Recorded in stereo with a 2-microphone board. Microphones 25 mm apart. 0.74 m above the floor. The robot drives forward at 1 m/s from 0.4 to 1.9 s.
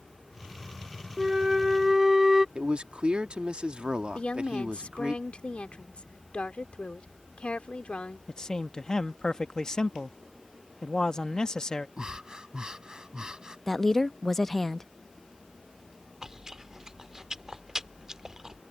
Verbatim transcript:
It was clear to Missus Verloc that he was great. The young man sprang to the entrance, darted through it, carefully drawing. It seemed to him perfectly simple. It was unnecessary. That leader was at hand.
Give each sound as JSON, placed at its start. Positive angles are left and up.
{"t": 1.2, "sound": "a flute", "side_deg": -15}
{"t": 2.5, "sound": "a man speaking", "side_deg": -45}
{"t": 4.2, "sound": "a woman speaking", "side_deg": 55}
{"t": 8.3, "sound": "a man speaking", "side_deg": 30}
{"t": 12.0, "sound": "breathing", "side_deg": -30}
{"t": 13.7, "sound": "a woman speaking", "side_deg": 15}
{"t": 16.2, "sound": "chewing", "side_deg": -25}